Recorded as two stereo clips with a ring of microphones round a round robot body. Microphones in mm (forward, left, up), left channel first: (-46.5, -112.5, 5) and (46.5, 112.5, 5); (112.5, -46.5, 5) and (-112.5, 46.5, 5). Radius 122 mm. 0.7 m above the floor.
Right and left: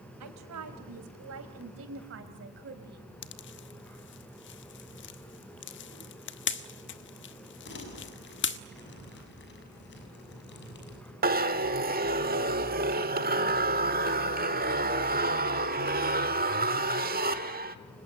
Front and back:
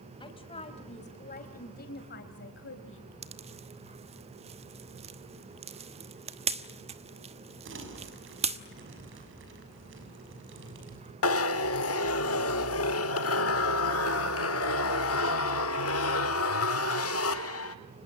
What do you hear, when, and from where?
0.2 s a woman speaking: 50° left, 4.5 m; by 3.1 s 15° left, 4 m
3.2 s a pop: 140° right, 1.2 m
7.7 s crumpling: 160° right, 6.5 m
11.2 s a zipper: 10° left, 1.3 m